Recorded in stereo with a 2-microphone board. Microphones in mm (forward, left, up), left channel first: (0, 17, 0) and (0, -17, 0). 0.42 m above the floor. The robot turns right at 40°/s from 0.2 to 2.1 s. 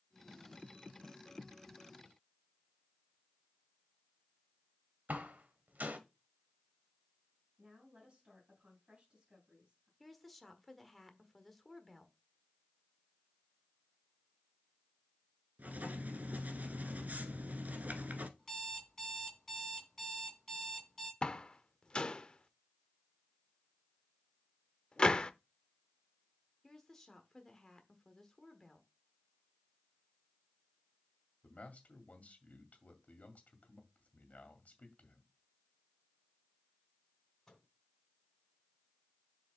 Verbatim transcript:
Now let us start upon fresh discoveries. Here's the shop for the hat and for the sword belt. Here's the shop for the hat and for the sword belt. The master wants you to let the youngster come up with me now and speak to him.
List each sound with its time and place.
5.1 s a door slam: 60° right (ahead or behind), 1.3 m
7.6 s a woman speaking: 25° right (ahead or behind), 3.5 m
10.0 s a woman speaking: centre (ahead or behind), 1.2 m
15.6 s writing: 60° right (ahead or behind), 1.0 m
18.4 s an alarm clock: 15° left (ahead or behind), 2.5 m
21.2 s a door slam: 25° left (ahead or behind), 0.5 m
26.6 s a woman speaking: 10° left (ahead or behind), 1.1 m
31.4 s a man speaking: 50° left (ahead or behind), 2.5 m
37.5 s a microwave: 10° left (ahead or behind), 3 m